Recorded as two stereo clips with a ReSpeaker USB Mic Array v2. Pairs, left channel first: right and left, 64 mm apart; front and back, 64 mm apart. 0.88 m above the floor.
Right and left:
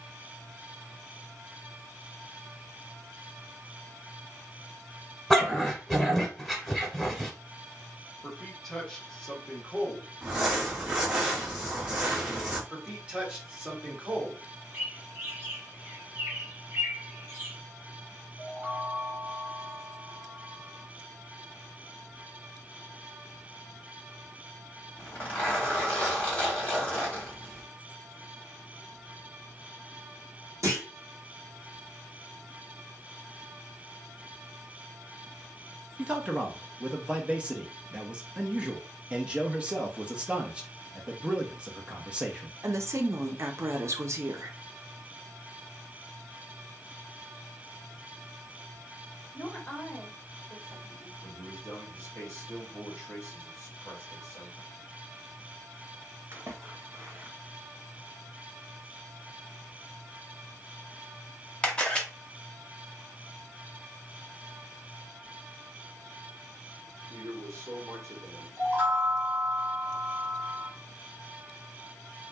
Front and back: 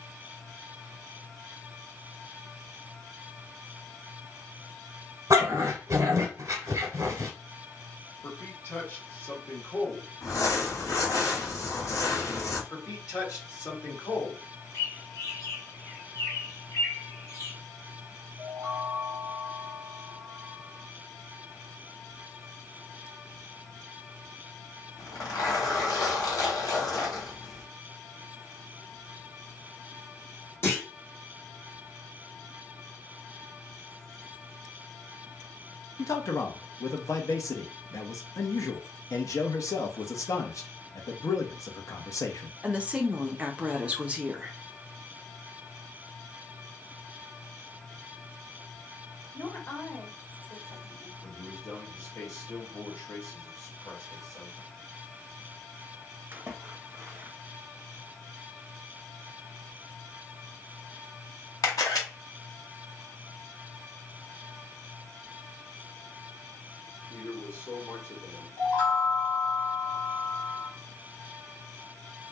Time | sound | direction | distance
5.3 | a dog barking | 175° right | 0.9 m
8.2 | a man speaking | 10° right | 1.0 m
10.2 | crumpling | 15° left | 1.2 m
12.7 | a man speaking | 20° left | 1.5 m
14.7 | a bird | 25° left | 1.4 m
18.4 | a chime | 145° left | 0.5 m
25.0 | a zipper | 20° right | 1.1 m
30.6 | a clunk | 50° left | 1.0 m
36.0 | a man speaking | 20° left | 0.6 m
42.6 | a woman speaking | 115° left | 0.5 m
49.3 | a woman speaking | 25° right | 1.1 m
51.2 | a man speaking | 30° left | 1.2 m
56.3 | a splash | 130° left | 0.7 m
61.6 | a camera shutter | 20° right | 0.7 m
67.1 | a man speaking | 50° left | 1.1 m
68.6 | a chime | 30° left | 1.2 m